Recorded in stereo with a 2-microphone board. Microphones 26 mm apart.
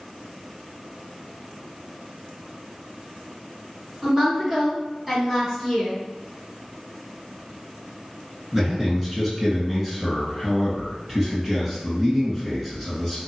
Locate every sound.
4.0 s a woman speaking: 25° right (ahead or behind), 1.7 m; by 6.0 s 15° left (ahead or behind), 1.6 m
8.5 s a man speaking: centre (ahead or behind), 1.9 m